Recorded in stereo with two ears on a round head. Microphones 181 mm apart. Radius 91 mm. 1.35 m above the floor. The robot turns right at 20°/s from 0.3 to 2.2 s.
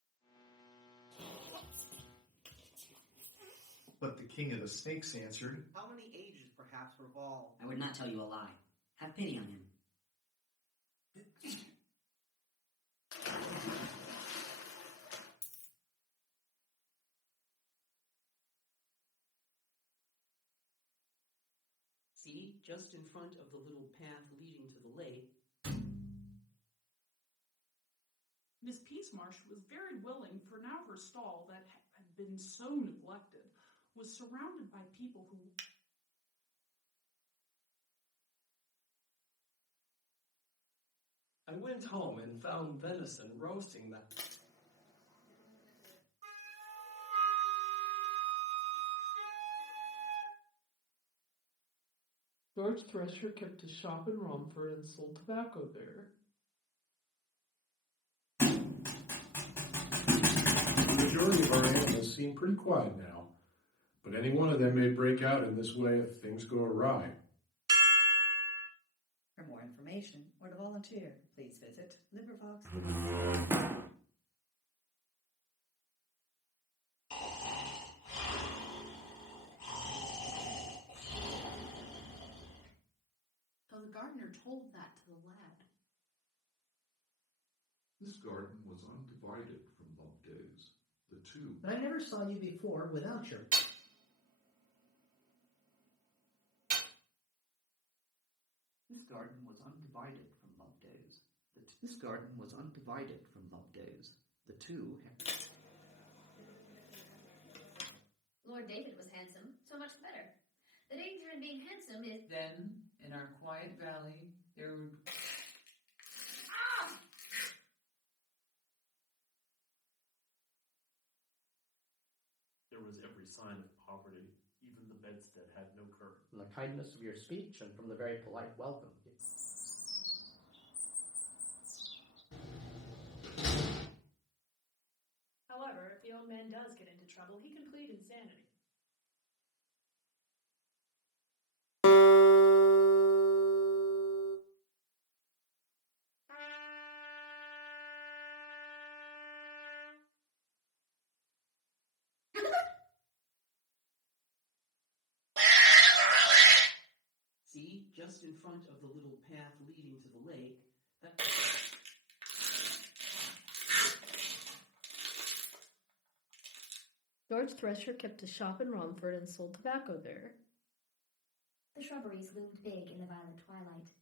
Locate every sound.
1.1 s footsteps: 5° left (ahead or behind), 2 m; by 3.9 s 25° right (ahead or behind), 1.4 m
4.0 s a man speaking: 60° left (ahead or behind), 1.7 m
5.7 s a man speaking: 40° right (ahead or behind), 1.2 m
7.6 s a man speaking: 75° left (ahead or behind), 1.9 m
11.1 s a sneeze: 70° left (ahead or behind), 2.5 m
13.1 s a splash: 75° left (ahead or behind), 0.9 m
15.4 s a dropped coin: 35° left (ahead or behind), 1.0 m
22.2 s a woman speaking: 60° left (ahead or behind), 1.5 m
25.6 s a thud: 60° right (ahead or behind), 2.5 m
28.6 s a woman speaking: 60° left (ahead or behind), 1.1 m
35.6 s a finger snap: 65° right (ahead or behind), 0.6 m
41.5 s a man speaking: 85° left, 1.7 m
44.1 s dishes clattering: 20° left (ahead or behind), 0.9 m
46.2 s a flute: 30° right (ahead or behind), 0.7 m
52.6 s a woman speaking: 25° left (ahead or behind), 1.1 m
58.4 s a thud: 15° left (ahead or behind), 1.3 m
60.9 s a man speaking: 50° left (ahead or behind), 1.8 m
67.7 s a chime: 20° right (ahead or behind), 0.7 m
69.4 s a woman speaking: 50° left (ahead or behind), 1.2 m
72.7 s a door slam: 10° right (ahead or behind), 0.5 m
77.1 s snoring: 40° left (ahead or behind), 2 m
83.7 s a woman speaking: 65° left (ahead or behind), 2.5 m
88.0 s a man speaking: 75° left (ahead or behind), 1.5 m
91.6 s a man speaking: 65° left (ahead or behind), 0.9 m
93.5 s hammering: 45° right (ahead or behind), 1.5 m
98.9 s a man speaking: 10° right (ahead or behind), 1.9 m
101.8 s a man speaking: 55° right (ahead or behind), 0.7 m
105.2 s dishes clattering: 30° left (ahead or behind), 0.9 m
108.4 s a woman speaking: 45° left (ahead or behind), 3 m
112.3 s a woman speaking: 80° left, 2 m
115.1 s crushing: 45° left (ahead or behind), 1.0 m
116.5 s a shout: 15° right (ahead or behind), 2.5 m
122.7 s a man speaking: 80° left, 2.0 m
126.3 s a man speaking: 5° right (ahead or behind), 0.7 m
129.2 s a bird: 40° left (ahead or behind), 4 m
132.3 s a door slam: 60° left (ahead or behind), 2.5 m
135.5 s a woman speaking: 45° left (ahead or behind), 1.5 m
141.8 s a guitar: 70° left (ahead or behind), 0.5 m
146.3 s a trumpet: 40° left (ahead or behind), 0.9 m
152.3 s a giggle: 50° right (ahead or behind), 2 m
155.4 s a shout: 60° right (ahead or behind), 1.0 m
157.4 s a woman speaking: 60° left (ahead or behind), 2 m
161.2 s crushing: 30° right (ahead or behind), 0.9 m
167.3 s a woman speaking: 40° left (ahead or behind), 0.5 m
171.8 s a woman speaking: 50° left (ahead or behind), 2.5 m